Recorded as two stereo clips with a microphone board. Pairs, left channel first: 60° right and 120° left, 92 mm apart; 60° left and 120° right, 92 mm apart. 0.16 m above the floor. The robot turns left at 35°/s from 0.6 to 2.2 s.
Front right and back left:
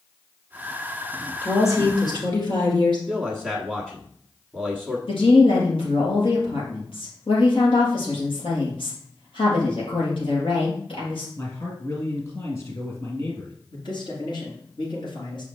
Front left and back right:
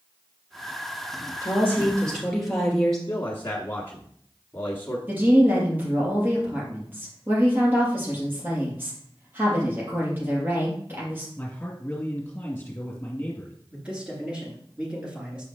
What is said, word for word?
Claus Heath was twenty-five years. Still, I sat watching while I sort. The genie led him through all the apartments, where he found officers and slaves, habited according to their rank and... My heart really inclines to go with my neighbor. With this definition, we can define as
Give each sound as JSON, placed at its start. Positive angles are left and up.
{"t": 1.4, "sound": "a woman speaking", "azimuth_deg": 5, "distance_m": 3.0}
{"t": 3.1, "sound": "a man speaking", "azimuth_deg": 25, "distance_m": 1.1}
{"t": 5.1, "sound": "a woman speaking", "azimuth_deg": -50, "distance_m": 3.5}
{"t": 11.4, "sound": "a man speaking", "azimuth_deg": -5, "distance_m": 3.0}
{"t": 13.7, "sound": "a man speaking", "azimuth_deg": -40, "distance_m": 3.0}